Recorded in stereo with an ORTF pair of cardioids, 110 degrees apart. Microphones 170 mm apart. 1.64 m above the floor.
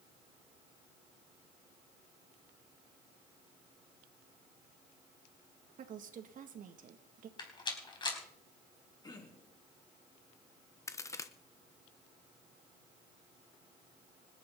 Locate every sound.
5.8 s a woman speaking: 50° right, 2.5 m
7.4 s a rattle: 30° left, 4 m
9.0 s throat clearing: 25° left, 4 m
10.9 s a crack: 15° left, 1.1 m